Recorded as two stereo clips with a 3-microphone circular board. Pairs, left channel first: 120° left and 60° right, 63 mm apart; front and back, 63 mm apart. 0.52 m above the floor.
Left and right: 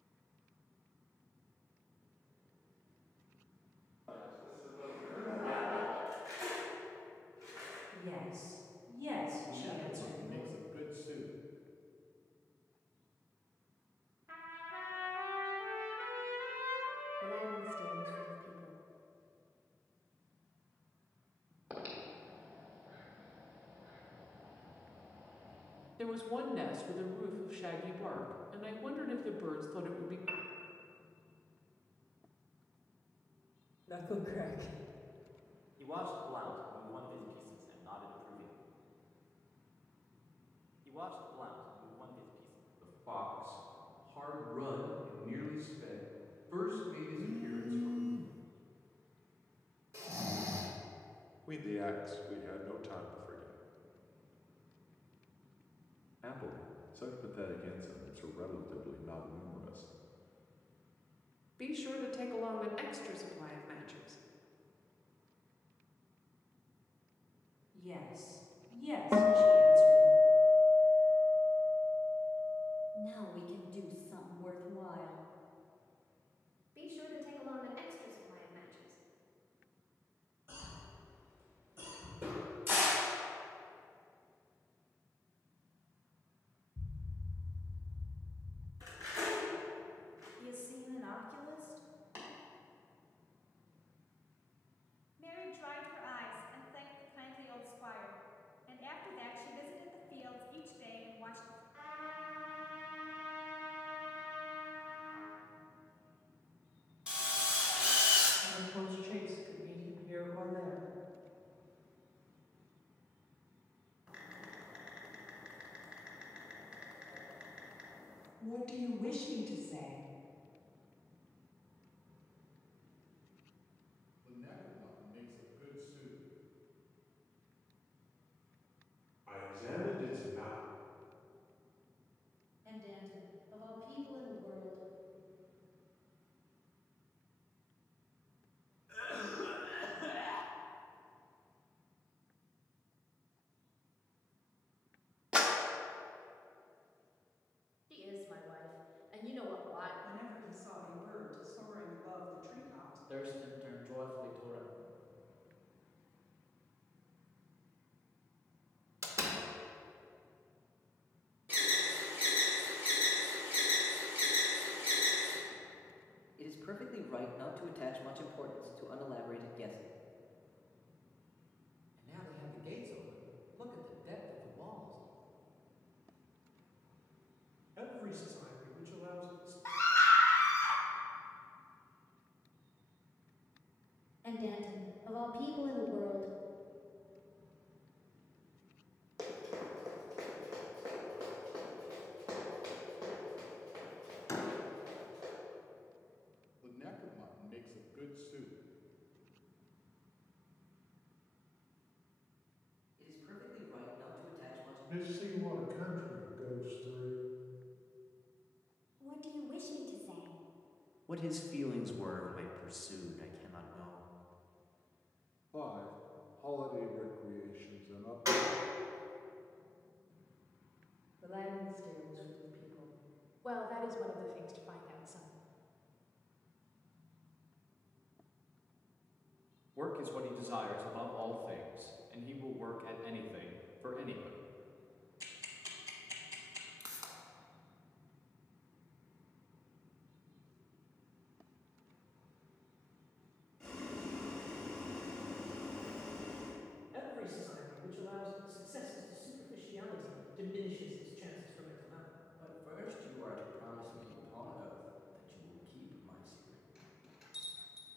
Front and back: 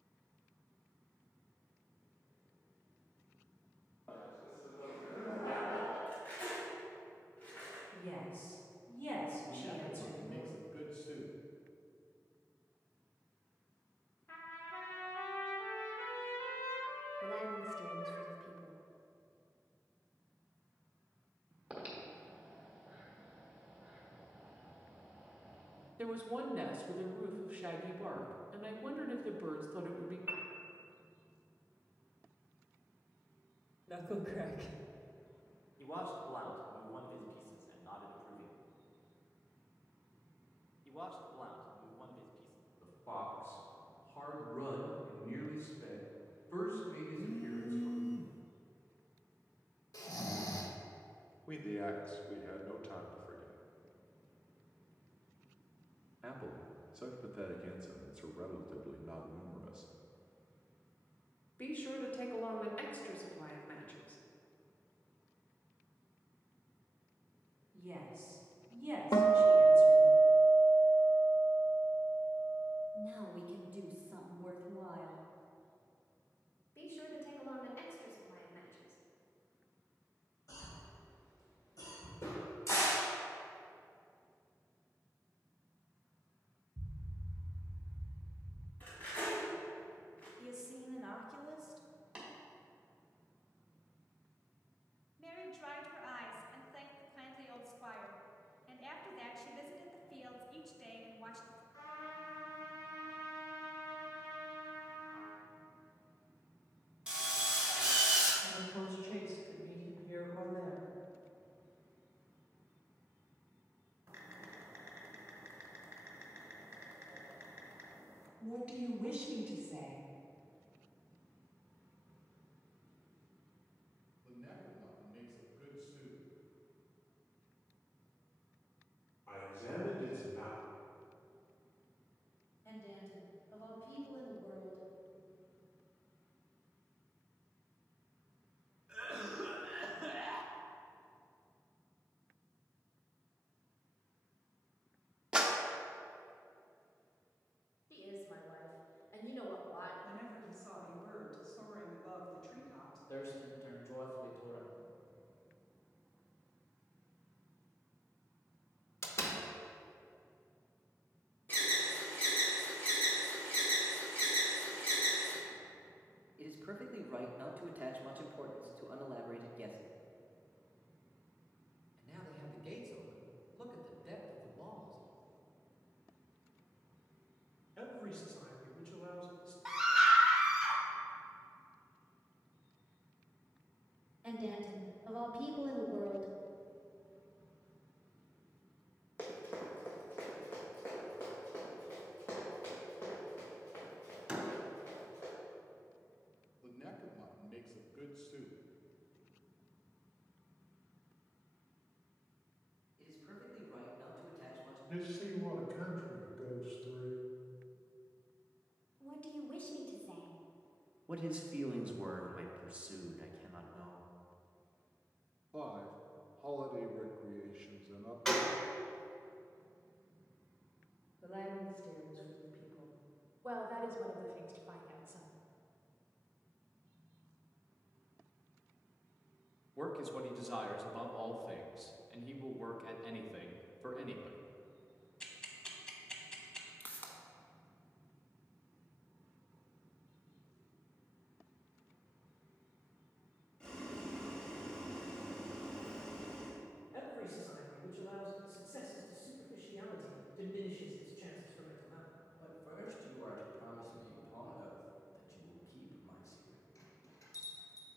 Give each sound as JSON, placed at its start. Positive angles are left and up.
{"t": 4.1, "sound": "laughter", "azimuth_deg": 15, "distance_m": 0.7}
{"t": 6.1, "sound": "cutlery clinking", "azimuth_deg": -65, "distance_m": 2.0}
{"t": 7.9, "sound": "a woman speaking", "azimuth_deg": -55, "distance_m": 1.6}
{"t": 9.5, "sound": "a man speaking", "azimuth_deg": -65, "distance_m": 1.5}
{"t": 14.3, "sound": "a trumpet", "azimuth_deg": -35, "distance_m": 1.2}
{"t": 17.2, "sound": "a woman speaking", "azimuth_deg": -85, "distance_m": 0.9}
{"t": 21.7, "sound": "breathing", "azimuth_deg": -110, "distance_m": 1.2}
{"t": 26.0, "sound": "a woman speaking", "azimuth_deg": -135, "distance_m": 0.9}
{"t": 30.3, "sound": "a piano", "azimuth_deg": -125, "distance_m": 1.0}
{"t": 33.9, "sound": "a crack", "azimuth_deg": 95, "distance_m": 0.6}
{"t": 35.8, "sound": "a man speaking", "azimuth_deg": -30, "distance_m": 1.1}
{"t": 40.9, "sound": "a man speaking", "azimuth_deg": -75, "distance_m": 0.8}
{"t": 42.8, "sound": "a man speaking", "azimuth_deg": -35, "distance_m": 1.4}
{"t": 47.1, "sound": "a phone buzzing", "azimuth_deg": -40, "distance_m": 0.8}
{"t": 49.9, "sound": "snoring", "azimuth_deg": -20, "distance_m": 0.6}
{"t": 51.5, "sound": "a man speaking", "azimuth_deg": 35, "distance_m": 0.7}
{"t": 56.2, "sound": "a man speaking", "azimuth_deg": 130, "distance_m": 0.7}
{"t": 61.6, "sound": "a woman speaking", "azimuth_deg": 40, "distance_m": 0.9}
{"t": 67.7, "sound": "a woman speaking", "azimuth_deg": -140, "distance_m": 1.4}
{"t": 69.1, "sound": "a guitar", "azimuth_deg": -5, "distance_m": 0.5}
{"t": 72.9, "sound": "a woman speaking", "azimuth_deg": 165, "distance_m": 0.9}
{"t": 76.8, "sound": "a woman speaking", "azimuth_deg": -35, "distance_m": 1.8}
{"t": 80.5, "sound": "a cough", "azimuth_deg": -10, "distance_m": 2.0}
{"t": 82.2, "sound": "a crack", "azimuth_deg": -15, "distance_m": 2.0}
{"t": 86.8, "sound": "an explosion", "azimuth_deg": -165, "distance_m": 0.8}
{"t": 88.8, "sound": "cutlery clinking", "azimuth_deg": -65, "distance_m": 2.0}
{"t": 90.4, "sound": "a woman speaking", "azimuth_deg": -105, "distance_m": 1.1}
{"t": 92.2, "sound": "tapping", "azimuth_deg": -105, "distance_m": 1.8}
{"t": 95.2, "sound": "a woman speaking", "azimuth_deg": 85, "distance_m": 0.9}
{"t": 101.7, "sound": "a trumpet", "azimuth_deg": 5, "distance_m": 2.0}
{"t": 107.1, "sound": "a drill", "azimuth_deg": -115, "distance_m": 1.3}
{"t": 108.4, "sound": "a woman speaking", "azimuth_deg": -15, "distance_m": 1.9}
{"t": 114.1, "sound": "typing on a keyboard", "azimuth_deg": -130, "distance_m": 1.0}
{"t": 118.4, "sound": "a woman speaking", "azimuth_deg": 170, "distance_m": 1.3}
{"t": 124.2, "sound": "a man speaking", "azimuth_deg": -95, "distance_m": 2.0}
{"t": 129.3, "sound": "a man speaking", "azimuth_deg": 0, "distance_m": 1.3}
{"t": 132.7, "sound": "a woman speaking", "azimuth_deg": -35, "distance_m": 2.5}
{"t": 138.9, "sound": "a cough", "azimuth_deg": 140, "distance_m": 0.7}
{"t": 145.3, "sound": "a clap", "azimuth_deg": -115, "distance_m": 0.6}
{"t": 147.9, "sound": "a woman speaking", "azimuth_deg": 15, "distance_m": 1.2}
{"t": 150.0, "sound": "a woman speaking", "azimuth_deg": -80, "distance_m": 2.0}
{"t": 153.1, "sound": "a man speaking", "azimuth_deg": 5, "distance_m": 1.2}
{"t": 159.0, "sound": "a door slam", "azimuth_deg": -30, "distance_m": 0.8}
{"t": 161.5, "sound": "an alarm", "azimuth_deg": -25, "distance_m": 2.0}
{"t": 166.4, "sound": "a man speaking", "azimuth_deg": 155, "distance_m": 0.7}
{"t": 172.0, "sound": "a man speaking", "azimuth_deg": -95, "distance_m": 1.3}
{"t": 177.8, "sound": "a man speaking", "azimuth_deg": -75, "distance_m": 1.4}
{"t": 179.7, "sound": "a scream", "azimuth_deg": 110, "distance_m": 1.0}
{"t": 184.2, "sound": "a woman speaking", "azimuth_deg": 130, "distance_m": 1.2}
{"t": 189.2, "sound": "running footsteps", "azimuth_deg": -60, "distance_m": 1.8}
{"t": 194.3, "sound": "a door slam", "azimuth_deg": 115, "distance_m": 0.9}
{"t": 196.6, "sound": "a man speaking", "azimuth_deg": 70, "distance_m": 0.7}
{"t": 203.0, "sound": "a man speaking", "azimuth_deg": -95, "distance_m": 1.7}
{"t": 204.9, "sound": "a man speaking", "azimuth_deg": -85, "distance_m": 1.7}
{"t": 209.0, "sound": "a woman speaking", "azimuth_deg": -60, "distance_m": 1.1}
{"t": 211.1, "sound": "a man speaking", "azimuth_deg": -150, "distance_m": 0.7}
{"t": 215.5, "sound": "a man speaking", "azimuth_deg": 130, "distance_m": 0.7}
{"t": 218.2, "sound": "a gunshot", "azimuth_deg": -85, "distance_m": 0.9}
{"t": 221.2, "sound": "a woman speaking", "azimuth_deg": -60, "distance_m": 1.6}
{"t": 223.4, "sound": "a woman speaking", "azimuth_deg": -140, "distance_m": 1.0}
{"t": 229.8, "sound": "a man speaking", "azimuth_deg": -90, "distance_m": 0.7}
{"t": 235.2, "sound": "ticking", "azimuth_deg": -75, "distance_m": 0.8}
{"t": 236.8, "sound": "a pop", "azimuth_deg": -55, "distance_m": 0.8}
{"t": 243.6, "sound": "boiling", "azimuth_deg": 60, "distance_m": 1.1}
{"t": 246.9, "sound": "a man speaking", "azimuth_deg": 0, "distance_m": 1.1}
{"t": 252.4, "sound": "a man speaking", "azimuth_deg": 0, "distance_m": 1.8}
{"t": 256.8, "sound": "a bell", "azimuth_deg": 20, "distance_m": 1.3}